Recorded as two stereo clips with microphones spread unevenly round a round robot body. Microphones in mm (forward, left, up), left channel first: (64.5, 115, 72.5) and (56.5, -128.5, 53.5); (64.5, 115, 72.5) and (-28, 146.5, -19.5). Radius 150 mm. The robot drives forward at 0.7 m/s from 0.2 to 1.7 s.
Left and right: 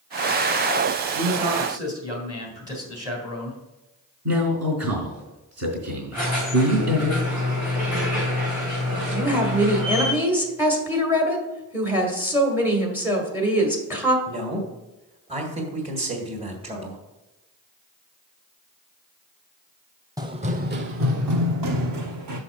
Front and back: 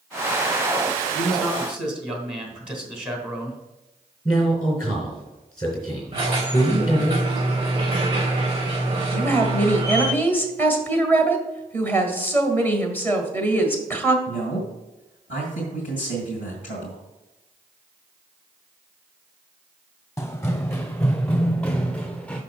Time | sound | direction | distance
1.1 | a man speaking | 160° right | 2 m
4.2 | a man speaking | 85° right | 3.5 m
6.1 | a squeak | 175° right | 3.5 m
9.1 | a woman speaking | 160° right | 1.6 m
14.3 | a man speaking | 50° right | 1.7 m
20.2 | running footsteps | 15° right | 0.7 m